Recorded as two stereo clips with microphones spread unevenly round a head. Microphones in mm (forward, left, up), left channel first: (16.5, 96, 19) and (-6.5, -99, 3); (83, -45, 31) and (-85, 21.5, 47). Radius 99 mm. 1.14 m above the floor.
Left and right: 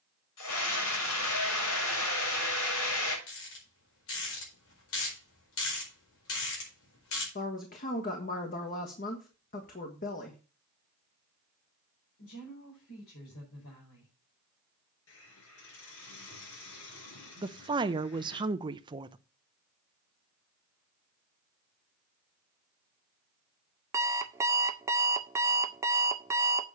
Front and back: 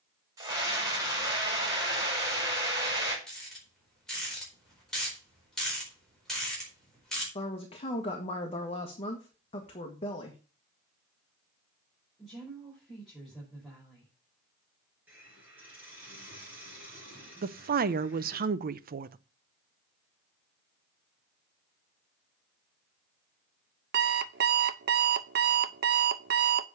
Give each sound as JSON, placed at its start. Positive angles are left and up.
{"t": 0.4, "sound": "a scream", "azimuth_deg": 85, "distance_m": 5.5}
{"t": 3.3, "sound": "a rattle", "azimuth_deg": 65, "distance_m": 4.5}
{"t": 7.3, "sound": "a woman speaking", "azimuth_deg": 35, "distance_m": 1.5}
{"t": 12.2, "sound": "a woman speaking", "azimuth_deg": 70, "distance_m": 5.0}
{"t": 15.1, "sound": "a hiss", "azimuth_deg": 80, "distance_m": 3.5}
{"t": 17.4, "sound": "a woman speaking", "azimuth_deg": -160, "distance_m": 0.7}
{"t": 23.9, "sound": "an alarm clock", "azimuth_deg": -175, "distance_m": 0.6}